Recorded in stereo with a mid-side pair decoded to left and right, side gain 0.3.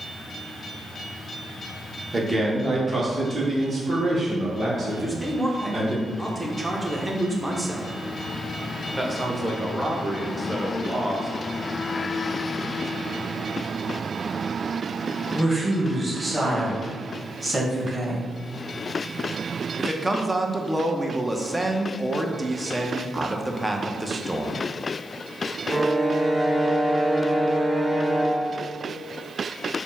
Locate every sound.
2.1 s a man speaking: 25° right, 1.0 m; by 5.9 s 55° right, 3 m
4.9 s a man speaking: 15° right, 0.9 m
9.0 s a man speaking: 15° right, 1.0 m
15.3 s a woman speaking: 25° right, 1.5 m
19.8 s a man speaking: 15° right, 0.6 m
25.7 s a violin: 15° right, 0.7 m